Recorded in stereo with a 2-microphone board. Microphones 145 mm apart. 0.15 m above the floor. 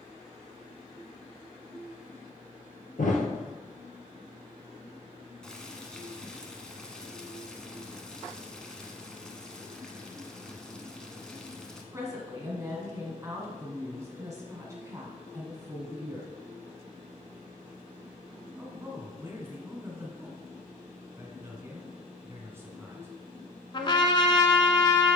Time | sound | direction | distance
3.0 | a thud | 65° left (ahead or behind) | 1.2 m
5.4 | boiling | 5° left (ahead or behind) | 0.9 m
11.9 | a woman speaking | 20° right (ahead or behind) | 1.6 m
18.6 | a man speaking | 20° right (ahead or behind) | 1.6 m
23.7 | a trumpet | 35° left (ahead or behind) | 0.6 m